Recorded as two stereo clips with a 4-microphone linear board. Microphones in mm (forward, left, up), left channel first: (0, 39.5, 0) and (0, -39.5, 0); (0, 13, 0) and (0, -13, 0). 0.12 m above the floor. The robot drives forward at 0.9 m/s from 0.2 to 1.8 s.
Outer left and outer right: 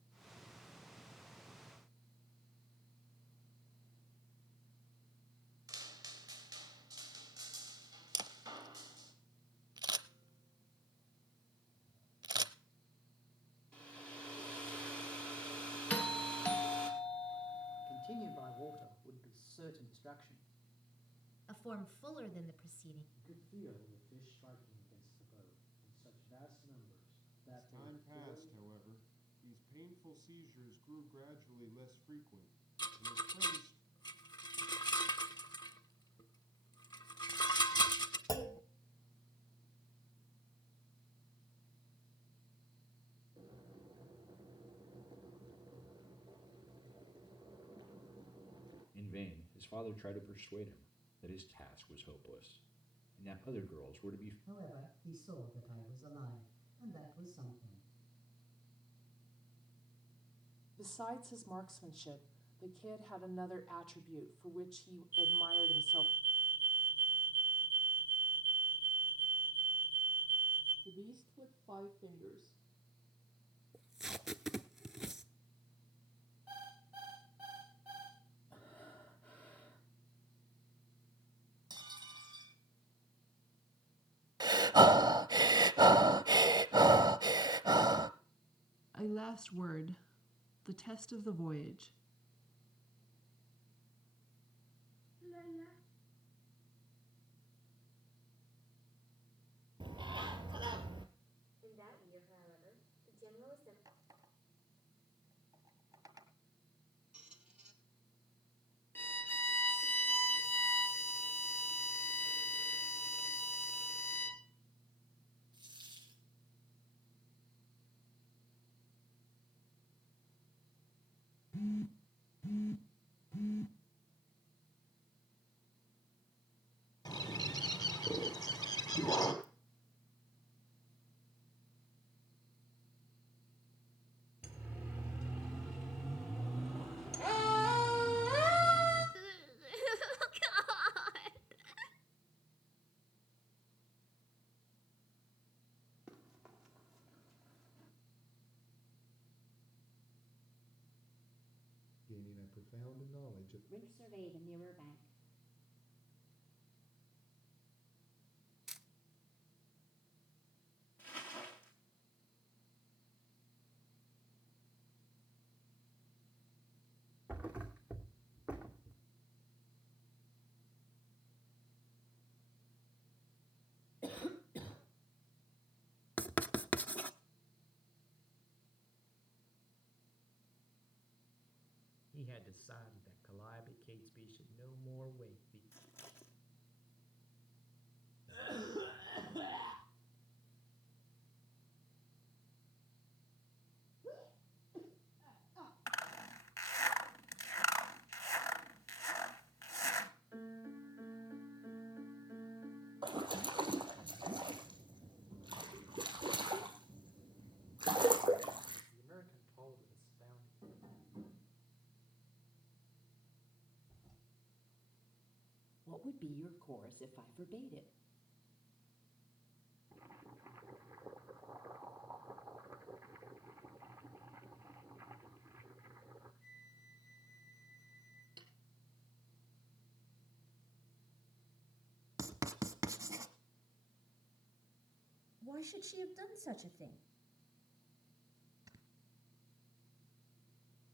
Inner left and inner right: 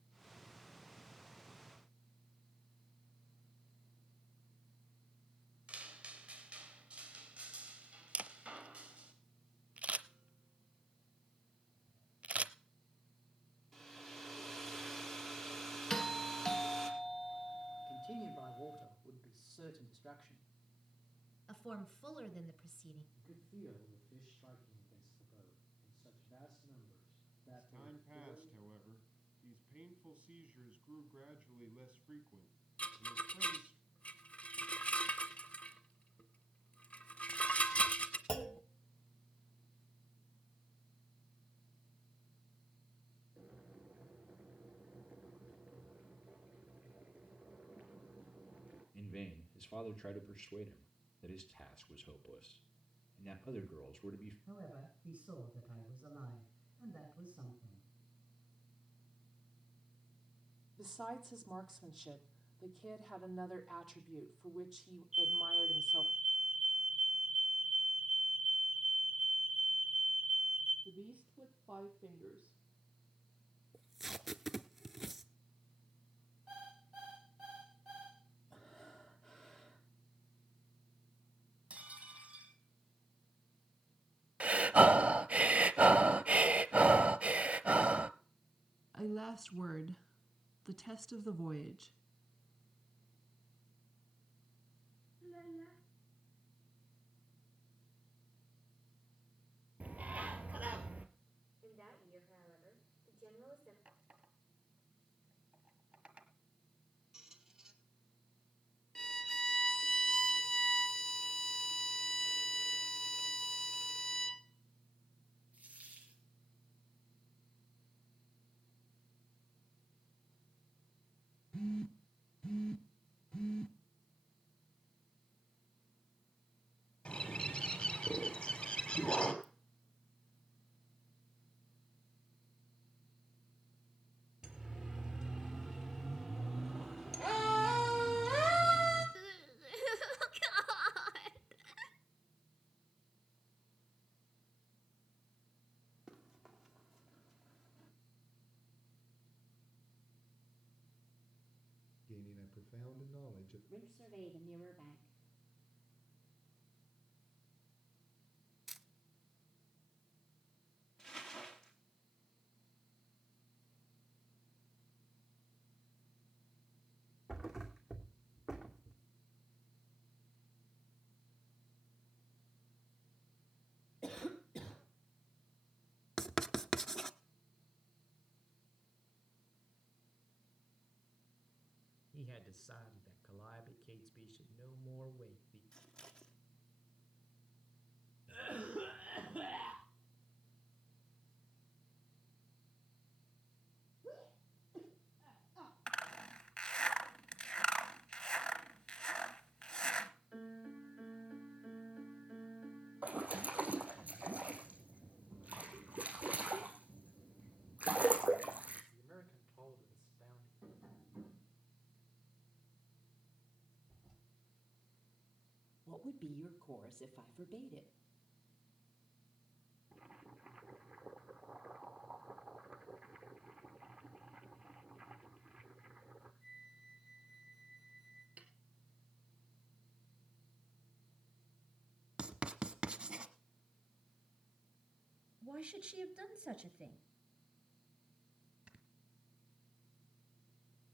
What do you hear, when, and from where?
5.7 s footsteps: 45° right (ahead or behind), 3 m; by 9.1 s 50° right (ahead or behind), 5.5 m
8.1 s a camera shutter: 70° right (ahead or behind), 0.6 m
13.7 s a hair dryer: 15° left (ahead or behind), 4 m
15.9 s a doorbell: 20° left (ahead or behind), 1.5 m
17.9 s a man speaking: 10° left (ahead or behind), 4.5 m
21.5 s a woman speaking: 15° left (ahead or behind), 1.6 m
23.1 s a man speaking: 10° left (ahead or behind), 6 m
27.5 s a man speaking: 50° right (ahead or behind), 3.5 m
32.8 s a rattle: 70° left (ahead or behind), 1.5 m
38.3 s a clunk: 50° left (ahead or behind), 1.4 m
43.4 s boiling: 65° right (ahead or behind), 5 m
48.9 s a man speaking: 25° left (ahead or behind), 2.5 m
54.5 s a man speaking: 55° right (ahead or behind), 8 m
60.8 s a woman speaking: centre (ahead or behind), 3.5 m
65.1 s a fire alarm: 25° right (ahead or behind), 5 m
70.8 s a woman speaking: 65° right (ahead or behind), 5.5 m
73.7 s tape being pulled: 5° right (ahead or behind), 0.7 m
76.5 s an alarm clock: 20° right (ahead or behind), 9 m
78.5 s breathing: 20° left (ahead or behind), 3 m
81.7 s dishes clattering: 55° right (ahead or behind), 3 m
84.4 s breathing: 65° right (ahead or behind), 0.7 m
88.9 s a woman speaking: 10° left (ahead or behind), 1.1 m
95.2 s a child speaking: 5° left (ahead or behind), 1.0 m
99.8 s a bird: 75° right (ahead or behind), 2.5 m
101.6 s a woman speaking: 35° right (ahead or behind), 9 m
103.8 s a running tap: 50° right (ahead or behind), 1.6 m
107.1 s a squeak: 10° right (ahead or behind), 1.9 m
109.0 s a violin: 30° left (ahead or behind), 1.3 m
115.5 s a dropped coin: 65° right (ahead or behind), 6.5 m
121.5 s a phone buzzing: 30° left (ahead or behind), 1.1 m
127.0 s a bird: 55° left (ahead or behind), 2.5 m
129.4 s a ringtone: 10° right (ahead or behind), 2 m
134.4 s a siren: 20° right (ahead or behind), 3 m; by 139.1 s 15° left (ahead or behind), 5 m
139.2 s crying: 10° right (ahead or behind), 0.7 m
146.1 s running footsteps: 15° right (ahead or behind), 3 m; by 147.9 s 5° left (ahead or behind), 3 m
152.1 s a man speaking: 45° left (ahead or behind), 3 m
153.7 s a woman speaking: 10° left (ahead or behind), 3 m
158.7 s a camera shutter: 5° right (ahead or behind), 0.6 m
161.0 s crumpling: 25° left (ahead or behind), 3.5 m
167.3 s a thud: 15° right (ahead or behind), 2.5 m
174.0 s a cough: 25° left (ahead or behind), 3.5 m
176.2 s writing: 20° left (ahead or behind), 0.5 m
182.1 s a man speaking: 20° left (ahead or behind), 1.4 m
185.7 s scissors: 30° left (ahead or behind), 1.6 m
188.3 s a cough: 60° right (ahead or behind), 2.5 m
194.0 s a shout: 15° left (ahead or behind), 5.5 m
195.9 s a zipper: 45° left (ahead or behind), 1.0 m
200.3 s a piano: 30° right (ahead or behind), 1.6 m
203.0 s a splash: 75° right (ahead or behind), 2.5 m
208.9 s a man speaking: 25° right (ahead or behind), 9 m
210.6 s tapping: 55° right (ahead or behind), 6.5 m
213.9 s a toilet flushing: centre (ahead or behind), 8 m
215.9 s a woman speaking: 20° left (ahead or behind), 3 m
219.9 s boiling: 30° right (ahead or behind), 1.2 m
226.4 s a flute: 10° right (ahead or behind), 1.9 m
228.4 s a snare drum: 70° right (ahead or behind), 1.7 m
232.2 s writing: 40° right (ahead or behind), 1.2 m
235.4 s a woman speaking: 40° right (ahead or behind), 2 m
238.7 s snoring: 45° right (ahead or behind), 1.6 m